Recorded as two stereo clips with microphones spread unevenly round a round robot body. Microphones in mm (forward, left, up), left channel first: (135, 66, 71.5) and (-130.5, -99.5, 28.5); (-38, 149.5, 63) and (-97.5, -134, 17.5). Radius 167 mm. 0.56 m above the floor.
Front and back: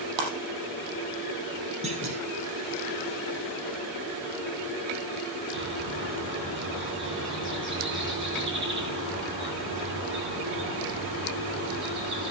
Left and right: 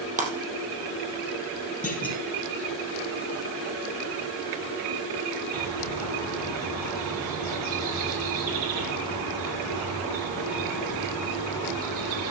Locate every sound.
0.2 s breaking glass: 170° right, 4.5 m
1.8 s a clunk: 140° left, 5 m
5.5 s a bird: 95° right, 9.5 m